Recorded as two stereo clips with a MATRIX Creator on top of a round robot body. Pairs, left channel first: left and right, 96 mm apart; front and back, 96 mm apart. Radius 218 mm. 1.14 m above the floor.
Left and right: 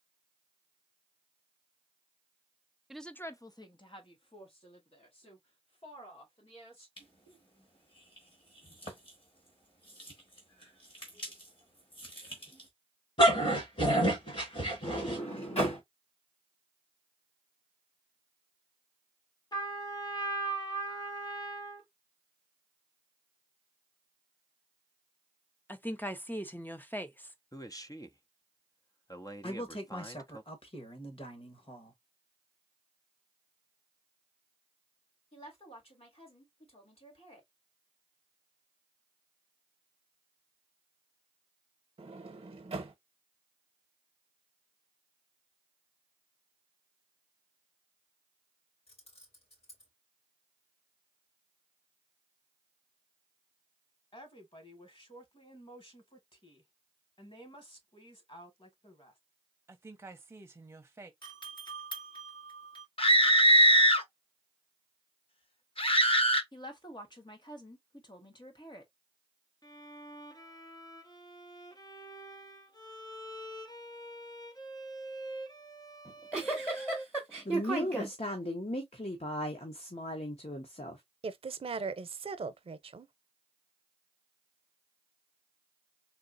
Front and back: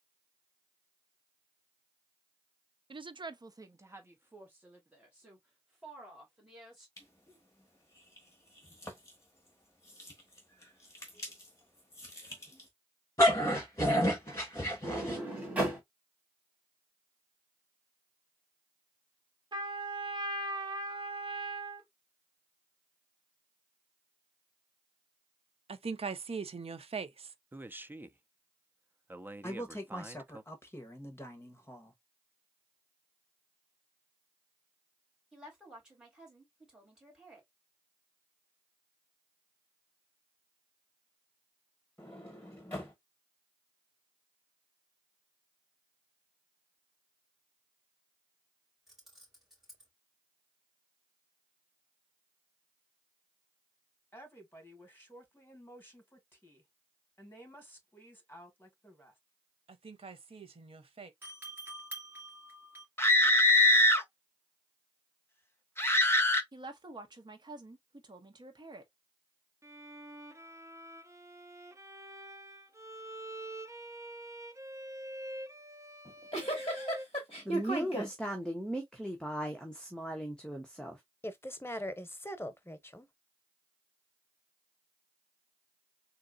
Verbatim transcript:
It is a dreadful thing to have you forced to live there, so far off in the air. I think I see it in your face. Who is she? A lady I will take my supper up here in the dining hall. He left the watch with my cousin, who told me to repair it. Everybody was shortly in motion for tea, and they must squeeze out like the rest. I think I see it in your face. He left the watch with my cousin, who told me to repair it. You're quite good. Standing meekly by and smiling to himself. If this matter is settled, Rachel,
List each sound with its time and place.
2.9 s a woman speaking: 175° right, 0.6 m; by 6.9 s 95° left, 3 m
7.0 s crushing: 60° left, 1.1 m
13.2 s a dog barking: 60° left, 2 m
14.8 s a sliding door: 105° left, 1.7 m
19.5 s a trumpet: 135° left, 1.0 m
25.7 s a woman speaking: 160° left, 0.6 m
27.5 s a man speaking: 115° left, 0.8 m
29.4 s a man speaking: 65° left, 1.2 m
35.3 s a woman speaking: 95° left, 3 m
42.0 s a sliding door: 70° right, 0.6 m
48.9 s keys jangling: 95° left, 2.5 m
54.1 s a woman speaking: 70° left, 2 m
59.7 s a woman speaking: 155° right, 0.7 m
61.2 s a doorbell: 115° left, 2.5 m
63.0 s a scream: 65° left, 0.9 m
66.5 s a woman speaking: 135° left, 1.0 m
69.6 s a violin: 125° left, 0.9 m
76.0 s a giggle: 25° left, 0.6 m
77.5 s a woman speaking: 80° left, 0.7 m
81.2 s a woman speaking: 70° right, 0.6 m